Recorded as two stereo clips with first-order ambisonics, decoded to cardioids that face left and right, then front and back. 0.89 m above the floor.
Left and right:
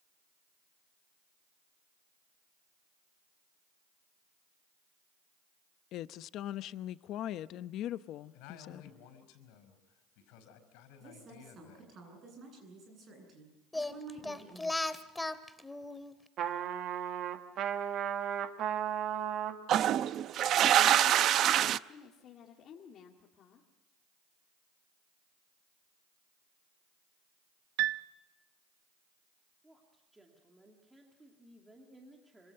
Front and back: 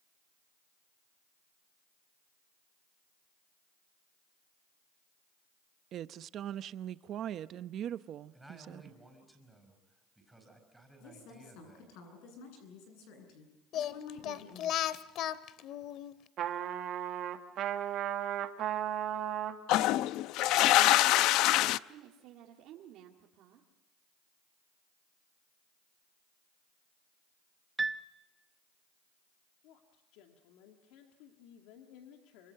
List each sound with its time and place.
5.9 s a woman speaking: 130° left, 0.6 m
8.3 s a man speaking: 95° left, 5 m
11.0 s a woman speaking: 25° right, 9 m
13.7 s singing: 10° left, 0.8 m
16.4 s a trumpet: 135° right, 1.6 m
19.7 s a toilet flushing: 35° right, 0.5 m
21.9 s a woman speaking: 145° left, 2.0 m
27.8 s a piano: 100° right, 0.7 m
29.6 s a woman speaking: 5° right, 2.5 m